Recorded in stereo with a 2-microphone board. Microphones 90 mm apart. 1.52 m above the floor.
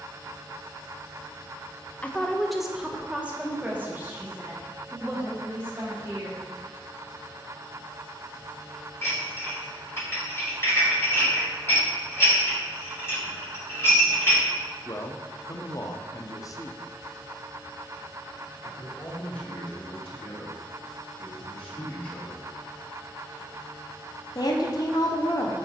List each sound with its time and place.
2.0 s a woman speaking: 15° left (ahead or behind), 0.5 m; by 6.4 s 30° right (ahead or behind), 2.5 m
9.0 s dishes clattering: 30° left (ahead or behind), 2.5 m
14.8 s a man speaking: 40° left (ahead or behind), 0.6 m
18.6 s a man speaking: 75° left (ahead or behind), 2.5 m
24.4 s a woman speaking: 45° left (ahead or behind), 0.9 m